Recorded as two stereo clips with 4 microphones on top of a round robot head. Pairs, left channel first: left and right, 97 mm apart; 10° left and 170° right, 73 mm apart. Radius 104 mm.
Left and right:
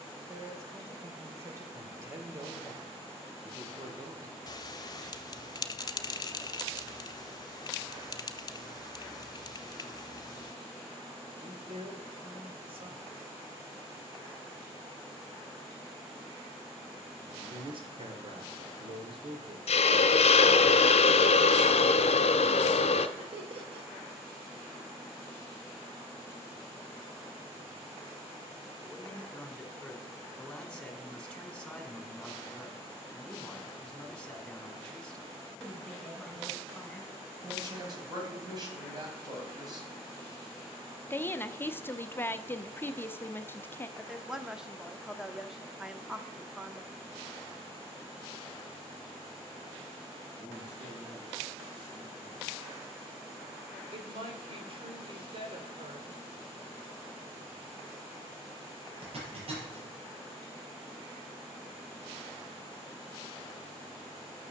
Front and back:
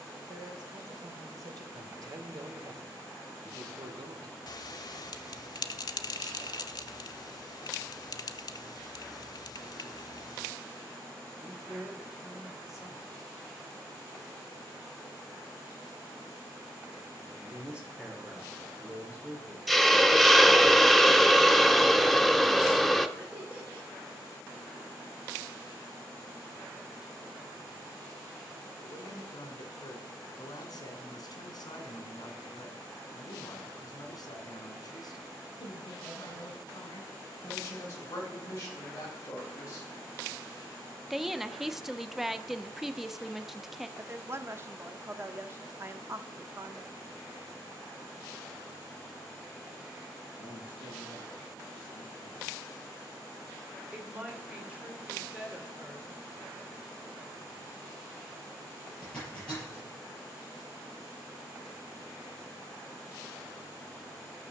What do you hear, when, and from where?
0.3 s a man speaking: 150° right, 2.5 m
1.7 s a man speaking: 150° right, 2 m
4.5 s a bell: 40° left, 0.7 m
11.4 s a man speaking: 85° right, 2.5 m
17.3 s a woman speaking: 95° right, 1.9 m
19.7 s a hiss: 100° left, 0.7 m
23.2 s laughter: 95° right, 1.9 m
28.8 s a man speaking: 5° left, 2 m
35.6 s a woman speaking: straight ahead, 2.5 m
37.4 s a woman speaking: 50° right, 4 m
41.1 s a woman speaking: 105° left, 0.8 m
44.0 s a woman speaking: 170° right, 1.0 m
50.4 s a man speaking: 60° right, 7.5 m
53.9 s a woman speaking: 100° right, 2.5 m
59.0 s a zipper: 70° right, 6 m